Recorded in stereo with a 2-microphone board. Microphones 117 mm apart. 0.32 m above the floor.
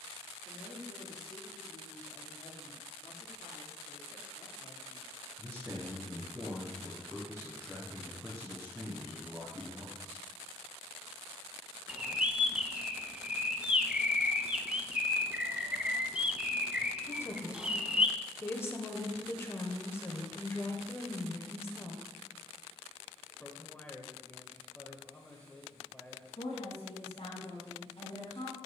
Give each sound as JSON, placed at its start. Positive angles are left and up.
{"t": 0.5, "sound": "a woman speaking", "side_deg": 70, "distance_m": 2.5}
{"t": 5.4, "sound": "a man speaking", "side_deg": -25, "distance_m": 2.0}
{"t": 11.9, "sound": "a bird", "side_deg": -10, "distance_m": 0.6}
{"t": 17.1, "sound": "a woman speaking", "side_deg": 25, "distance_m": 0.9}
{"t": 23.4, "sound": "a man speaking", "side_deg": 10, "distance_m": 1.2}
{"t": 26.4, "sound": "a woman speaking", "side_deg": 55, "distance_m": 2.5}